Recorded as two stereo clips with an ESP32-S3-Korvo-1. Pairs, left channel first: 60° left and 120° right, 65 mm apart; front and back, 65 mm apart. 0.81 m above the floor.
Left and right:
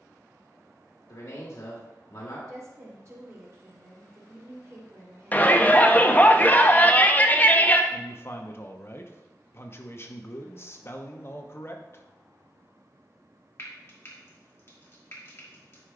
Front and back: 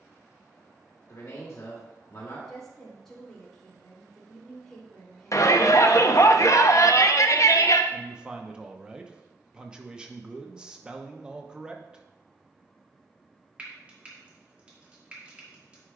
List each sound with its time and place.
1.1 s a man speaking: 40° left, 1.4 m
2.5 s a woman speaking: 85° right, 2.5 m
5.3 s a shout: 5° left, 0.6 m
7.9 s a man speaking: 105° left, 0.8 m
13.6 s frying: 110° left, 1.5 m